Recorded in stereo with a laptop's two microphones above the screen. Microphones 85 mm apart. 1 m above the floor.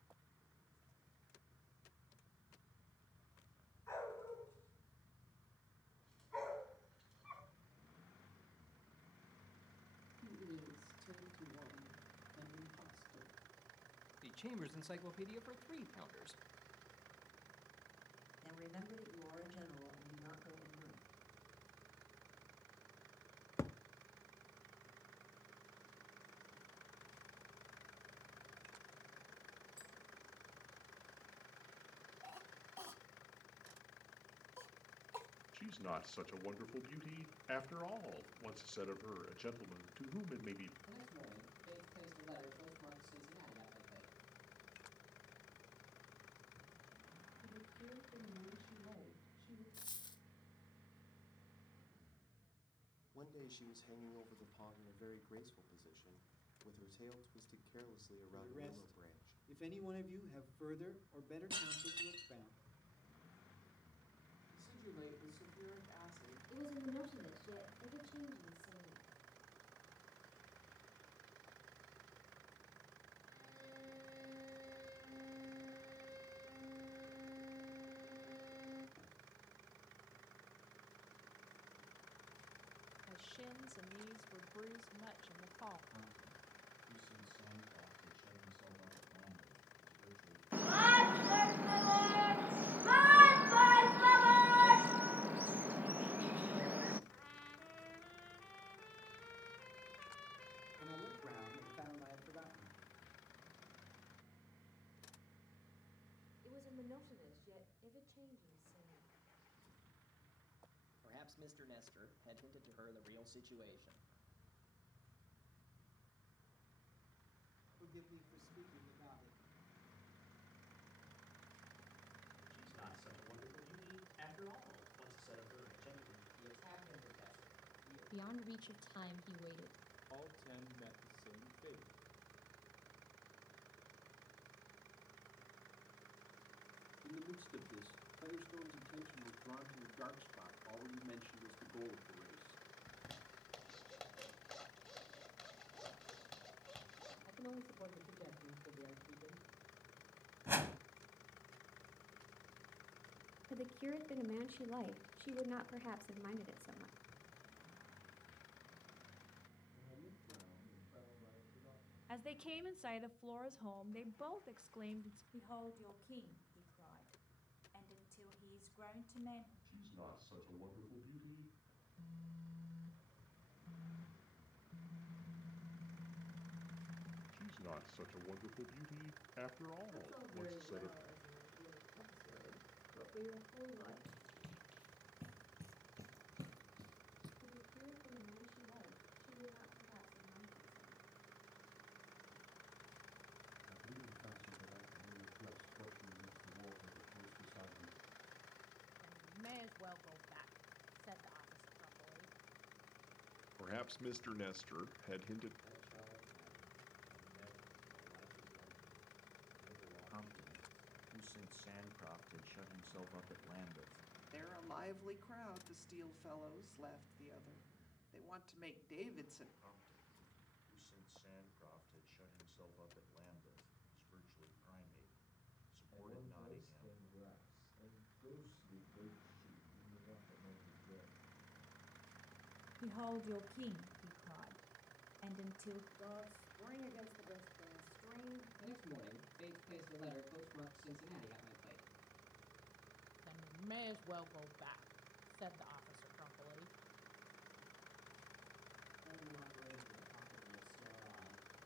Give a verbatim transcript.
The Chambers Encyclopedia for three pounders. Now remember that you are a general and do not go in room. She's not such a wonderful beauty, after all, once said of her a gentleman to whom it may be. The next morning, Faith placed a letter postmarked Cincinnati outside Faith. It appeared from the moment she wrote, she was... One day she was hanging over the pond in a very graceful position, with her tail twisted carelessly around a willow branch. If any one of you have further or better counsel to expound. Acidulate with sulfuric acid. It was monotonous yet ever-changing scene. Her shins and knees were bruised much in the fall. He soon saw off and shut himself up at Lambert. Monotonous yet ever-changing scene. Perhaps Mister Nestor had hinted to her the real situation. Forgive me for speaking about it. She's not such a wonderful beauty after all, once said of her a gentleman. The attack and the castle. Beyond reach of time, he waited. All ten met the same fate. In the midst of this, Featherstone's attention was drawn to a dark spot already mentioned as the goal of the race. I can only support the suggestions for the Archdeacon. Had the curate been a man she liked, she would not perhaps have minded it so much. As they came in sight of Flora's home, they both exclaimed, "Behold your king," he cried, "and until he is grown to men." She's not such a wonderful beauty. She's not such a wonderful beauty, after all, once said of her. But for your whole life. If you appeared from the man she loved, she would not perhaps have minded it so much. I really fancy that I can really flex fortune against the water that flows beside me. And you may as well go back, said the officer grumpily. Perhaps Mister Nestor had hinted. Compton, who since Sandcroft had shut himself up at Lambeth. They're a lively crowd, the Steel Fellows, laughed the other. They want to make Davidson. Compton, who since Sandcroft had shut himself up at Lambeth, was virtually primate, supported Nottingham. Behold your king, he cried, and until God sprang against the breastbone, strained. The next morning, Faith placed a letter postmarked Cincinnati at my plate. Then we may as well go back, said the officer grumpily.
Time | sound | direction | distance
3.9 | a dog barking | 35° left (ahead or behind) | 5 m
10.2 | a woman speaking | 65° right (ahead or behind) | 1.8 m
14.2 | a man speaking | 5° right (ahead or behind) | 0.6 m
18.4 | a woman speaking | 5° left (ahead or behind) | 7.5 m
23.6 | a thud | 40° left (ahead or behind) | 0.6 m
29.8 | tapping | 70° right (ahead or behind) | 4.5 m
32.2 | a cough | 30° right (ahead or behind) | 1.5 m
35.5 | a man speaking | 5° left (ahead or behind) | 0.9 m
40.9 | a man speaking | 55° right (ahead or behind) | 5.5 m
47.4 | a woman speaking | 60° right (ahead or behind) | 5.5 m
49.7 | a dropped coin | 65° left (ahead or behind) | 0.7 m
53.1 | a man speaking | 60° left (ahead or behind) | 1.4 m
58.3 | a man speaking | 10° left (ahead or behind) | 1.9 m
61.5 | dishes clattering | 85° right | 1.4 m
64.5 | a woman speaking | 50° left (ahead or behind) | 3 m
66.5 | a woman speaking | 75° left (ahead or behind) | 2.5 m
73.3 | a violin | 45° right (ahead or behind) | 0.6 m
79.0 | a thud | centre (ahead or behind) | 5 m
83.1 | a woman speaking | 5° right (ahead or behind) | 0.6 m
85.9 | a man speaking | 75° right (ahead or behind) | 6 m
90.5 | a shout | 20° right (ahead or behind) | 0.7 m
97.1 | a trumpet | 15° left (ahead or behind) | 2.5 m
100.8 | a man speaking | 20° right (ahead or behind) | 3 m
106.4 | a woman speaking | 40° right (ahead or behind) | 1.7 m
111.0 | a man speaking | 55° right (ahead or behind) | 1.1 m
117.8 | a man speaking | 55° right (ahead or behind) | 2.5 m
122.5 | a man speaking | 5° left (ahead or behind) | 4 m
126.4 | a man speaking | 25° right (ahead or behind) | 5.5 m
128.1 | a woman speaking | 60° left (ahead or behind) | 0.9 m
130.1 | a man speaking | 60° left (ahead or behind) | 1.4 m
137.0 | a man speaking | 20° right (ahead or behind) | 1.8 m
142.9 | a zipper | 10° left (ahead or behind) | 2.5 m
147.3 | a man speaking | 70° left (ahead or behind) | 1.9 m
150.5 | a whoosh | 25° right (ahead or behind) | 1.2 m
153.5 | a woman speaking | 25° right (ahead or behind) | 1.1 m
159.7 | a man speaking | 20° right (ahead or behind) | 8 m
162.1 | a woman speaking | 15° right (ahead or behind) | 0.5 m
165.3 | a woman speaking | 30° left (ahead or behind) | 1.7 m
169.7 | a man speaking | 65° right (ahead or behind) | 5.5 m
171.8 | a phone buzzing | 20° left (ahead or behind) | 1.8 m
177.3 | a man speaking | 5° left (ahead or behind) | 0.7 m
179.9 | a woman speaking | 25° left (ahead or behind) | 9 m
184.1 | running footsteps | 5° right (ahead or behind) | 1.5 m
187.4 | a woman speaking | 25° right (ahead or behind) | 5.5 m
193.7 | a man speaking | 65° right (ahead or behind) | 5 m
199.0 | a woman speaking | 35° right (ahead or behind) | 0.9 m
203.6 | a man speaking | 10° left (ahead or behind) | 0.6 m
205.6 | a man speaking | 20° left (ahead or behind) | 3.5 m
210.1 | a man speaking | 30° right (ahead or behind) | 0.9 m
214.3 | a woman speaking | centre (ahead or behind) | 2.0 m
219.6 | a man speaking | centre (ahead or behind) | 3.5 m
225.9 | a man speaking | 55° left (ahead or behind) | 5.5 m
232.8 | a woman speaking | 30° right (ahead or behind) | 0.8 m
235.9 | a woman speaking | 25° right (ahead or behind) | 2 m
238.6 | a man speaking | centre (ahead or behind) | 7 m
243.2 | a woman speaking | 60° right (ahead or behind) | 0.6 m
249.0 | a man speaking | 75° right (ahead or behind) | 6.5 m